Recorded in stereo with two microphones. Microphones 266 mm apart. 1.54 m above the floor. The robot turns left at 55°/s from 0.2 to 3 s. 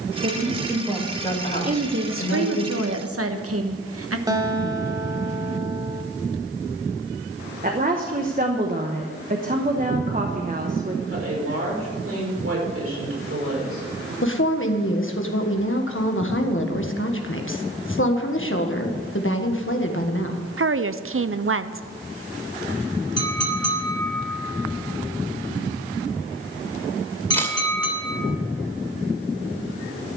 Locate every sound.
0.2 s a woman speaking: 140° right, 2.5 m; by 2.6 s 85° left, 2.5 m
1.6 s a woman speaking: 30° right, 1.1 m; by 4.2 s 105° right, 1.1 m
4.3 s a guitar: 15° right (ahead or behind), 1.5 m
7.6 s a woman speaking: 35° right (ahead or behind), 1.1 m
11.1 s a woman speaking: 65° right (ahead or behind), 5.5 m
14.2 s a woman speaking: 55° left (ahead or behind), 1.4 m
20.6 s a woman speaking: 55° right (ahead or behind), 0.6 m
23.2 s a clink: 70° left (ahead or behind), 2.5 m
27.3 s a camera shutter: 5° left (ahead or behind), 2.5 m